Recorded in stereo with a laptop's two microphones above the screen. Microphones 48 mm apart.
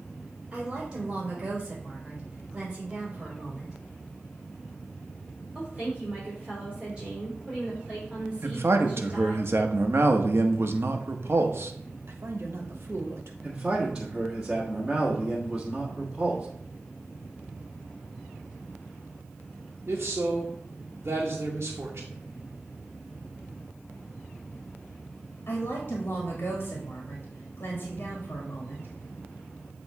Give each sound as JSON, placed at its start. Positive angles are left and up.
{"t": 0.5, "sound": "a woman speaking", "side_deg": -20, "distance_m": 3.5}
{"t": 5.5, "sound": "a woman speaking", "side_deg": -20, "distance_m": 3.5}
{"t": 8.4, "sound": "a man speaking", "side_deg": -60, "distance_m": 0.9}
{"t": 12.1, "sound": "a man speaking", "side_deg": -60, "distance_m": 1.3}
{"t": 13.4, "sound": "a man speaking", "side_deg": -15, "distance_m": 1.2}
{"t": 19.9, "sound": "a man speaking", "side_deg": -60, "distance_m": 0.9}
{"t": 25.5, "sound": "a woman speaking", "side_deg": 50, "distance_m": 1.6}